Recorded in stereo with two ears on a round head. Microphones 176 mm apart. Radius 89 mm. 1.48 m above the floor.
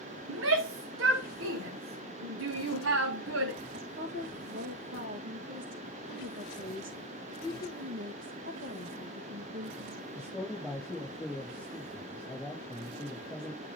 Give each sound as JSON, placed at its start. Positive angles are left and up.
{"t": 0.3, "sound": "a shout", "side_deg": -70, "distance_m": 1.1}
{"t": 3.7, "sound": "a woman speaking", "side_deg": -70, "distance_m": 3.5}
{"t": 10.2, "sound": "a man speaking", "side_deg": 5, "distance_m": 4.0}